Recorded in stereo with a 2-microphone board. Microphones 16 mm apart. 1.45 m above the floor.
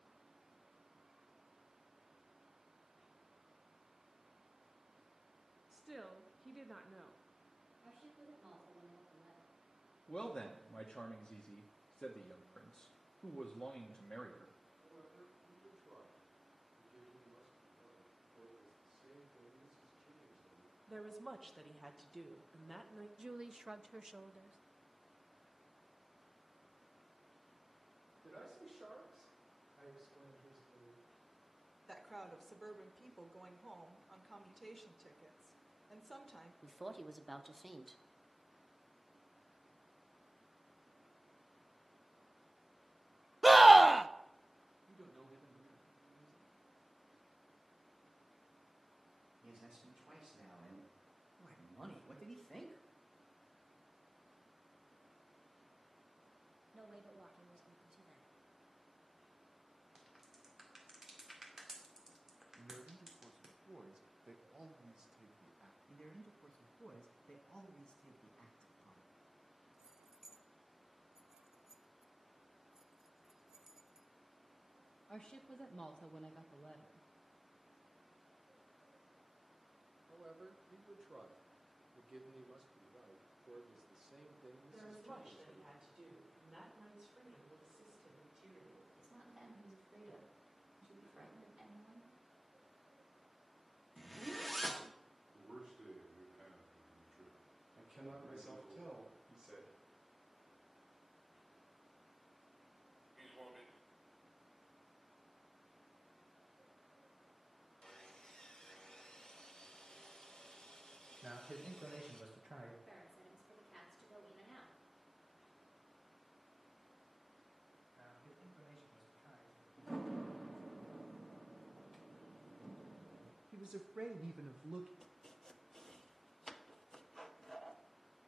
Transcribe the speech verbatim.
Still, he did not know. Well then, my charming Zizi, said the young prince, who was longing to marry her. There was much that he had to do, and that night Julie shrugged her shoulders. Did I see sharks? I exclaimed hastily. That crowd of suburban people going home on commutation tickets, and sometimes we thought he was about to faint. Ah! You don't know him. He has asked him twice now, and why, money? What did he think? No way but walking was open to that. In their intercourse with boys, they always take the active. In their intercourse with boys, they always take the active part. Our ship was at Malta when I got the letter. However, he would try. The given he must be right, for it was the same thing. There was much that he had to do, and that night's freedom would assist him materially. It's not them he's afraid of. Would you be frightened of anyone? The worst day of your path on the trip. I cannot myself tell, he said. He's wanted. Now, his inclination was to try. Baron sends for the cats to go in and out. Now, his inclination was to try. He was afraid even of looking.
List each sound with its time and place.
5.7 s a woman speaking: 10° right (ahead or behind), 0.8 m
7.8 s a woman speaking: 85° right, 3.5 m
10.1 s a man speaking: 80° left, 1.1 m
14.8 s a man speaking: 80° right, 6 m
20.9 s a woman speaking: 5° left (ahead or behind), 1.1 m
23.2 s a woman speaking: 45° right (ahead or behind), 0.5 m
28.2 s a man speaking: 45° right (ahead or behind), 5 m
31.9 s a woman speaking: 5° left (ahead or behind), 1.1 m
36.6 s a woman speaking: 15° left (ahead or behind), 0.8 m
43.4 s a scream: 15° right (ahead or behind), 0.5 m
44.9 s a man speaking: 35° right (ahead or behind), 2 m
49.4 s a man speaking: 75° right (ahead or behind), 3.5 m
51.4 s a man speaking: 30° left (ahead or behind), 1.7 m
56.7 s a woman speaking: 60° right (ahead or behind), 1.4 m
60.0 s a crack: 25° right (ahead or behind), 1.9 m
62.5 s a man speaking: 50° right (ahead or behind), 1.1 m
65.9 s a man speaking: 80° left, 1.5 m
69.7 s keys jangling: 20° right (ahead or behind), 0.6 m
75.1 s a woman speaking: 75° left (ahead or behind), 0.7 m
80.1 s a man speaking: 40° right (ahead or behind), 1.3 m
84.7 s a woman speaking: 70° right (ahead or behind), 6.5 m
89.0 s a woman speaking: 75° right (ahead or behind), 3.5 m
94.0 s a zipper: 10° left (ahead or behind), 1.0 m
95.3 s a man speaking: 80° right, 4 m
97.8 s a man speaking: 85° right, 6.5 m
103.2 s a man speaking: 25° right (ahead or behind), 1.7 m
107.8 s sawing: 80° left, 1.3 m
111.2 s a man speaking: 85° right, 1.4 m
112.8 s a woman speaking: 30° right (ahead or behind), 4 m
118.0 s a man speaking: 10° right (ahead or behind), 4 m
119.8 s a door slam: 5° left (ahead or behind), 2 m
123.5 s a woman speaking: 80° right, 0.8 m
125.0 s chopping: 45° left (ahead or behind), 0.5 m